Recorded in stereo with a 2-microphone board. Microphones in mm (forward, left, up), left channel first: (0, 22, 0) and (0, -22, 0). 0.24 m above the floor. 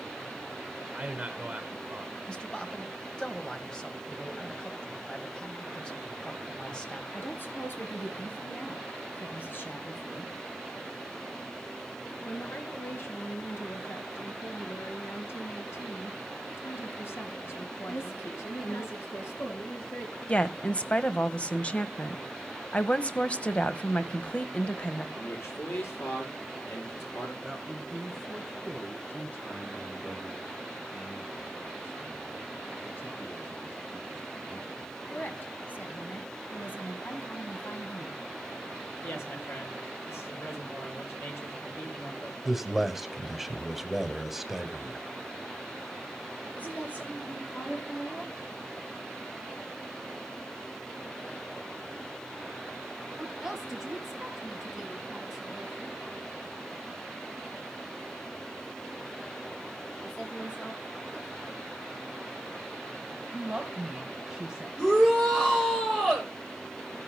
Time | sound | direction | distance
0.9 | a man speaking | 30° right (ahead or behind) | 1.6 m
2.3 | a man speaking | 15° left (ahead or behind) | 1.4 m
7.1 | a woman speaking | 50° left (ahead or behind) | 3.5 m
12.2 | a woman speaking | 60° left (ahead or behind) | 2.5 m
17.9 | a woman speaking | 70° left (ahead or behind) | 4 m
20.3 | a woman speaking | 25° left (ahead or behind) | 1.0 m
25.2 | a man speaking | 70° left (ahead or behind) | 6.5 m
27.4 | a man speaking | 5° right (ahead or behind) | 2.5 m
29.1 | a man speaking | 35° left (ahead or behind) | 8 m
35.1 | a woman speaking | 45° left (ahead or behind) | 1.6 m
39.0 | a man speaking | 70° left (ahead or behind) | 6.5 m
42.5 | a man speaking | 5° right (ahead or behind) | 1.5 m
46.6 | a woman speaking | 35° left (ahead or behind) | 7.5 m
53.2 | a woman speaking | 10° right (ahead or behind) | 5 m
60.0 | a woman speaking | 30° left (ahead or behind) | 8 m
63.3 | a woman speaking | 20° right (ahead or behind) | 1.3 m
64.8 | a shout | 10° left (ahead or behind) | 9.5 m